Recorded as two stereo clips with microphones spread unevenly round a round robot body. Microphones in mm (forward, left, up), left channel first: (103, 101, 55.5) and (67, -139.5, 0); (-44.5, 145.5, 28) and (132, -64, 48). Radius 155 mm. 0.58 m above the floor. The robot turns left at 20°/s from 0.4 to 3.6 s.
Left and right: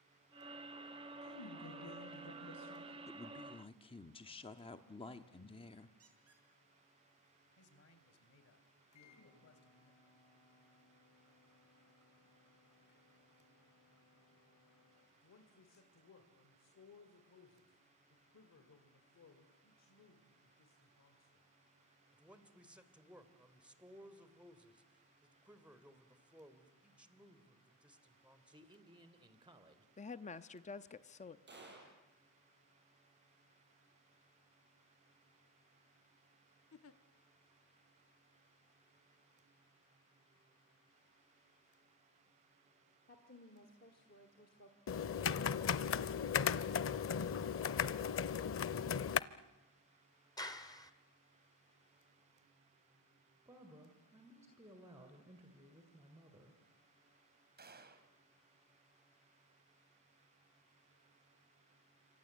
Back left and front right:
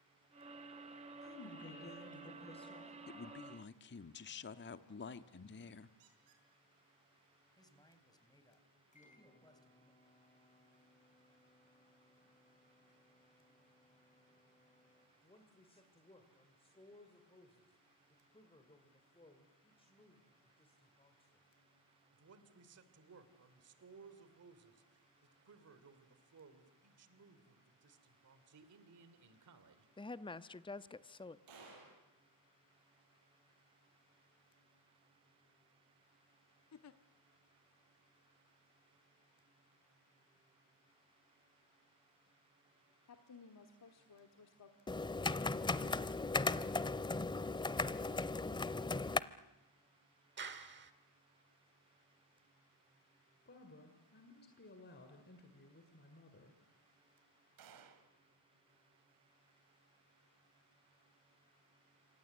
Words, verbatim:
It would be like him to shut out light and air. His mind was made up. The appeal was to him. Once they set to work on scores of hoses, it quivered over the floor with each move of the distant monster. Once we set to work on the scores of hoses, it quivered over the floor with each move of the distant monster. The Indian in college. The headmaster does get so. Captain Nemo's first words were spoken. Barbara, I must be allowed an interview with my mother.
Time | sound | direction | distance
1.2 | a woman speaking | 85° left | 6.5 m
3.1 | a woman speaking | 170° left | 0.9 m
6.0 | a squeak | 70° right | 5 m
7.6 | a man speaking | 55° left | 3.5 m
8.9 | a microwave | 65° left | 5 m
15.2 | a man speaking | 60° left | 2.5 m
22.1 | a man speaking | 20° right | 3 m
28.5 | a man speaking | 35° right | 2.5 m
30.0 | a woman speaking | 130° left | 0.6 m
31.5 | a gunshot | 50° right | 7 m
36.7 | a giggle | 125° left | 0.9 m
43.1 | a woman speaking | 145° left | 1.3 m
44.9 | typing on a keyboard | 55° left | 0.6 m
50.4 | a clap | straight ahead | 1.8 m
53.5 | a woman speaking | 175° right | 2 m
57.6 | a gunshot | 45° right | 2.5 m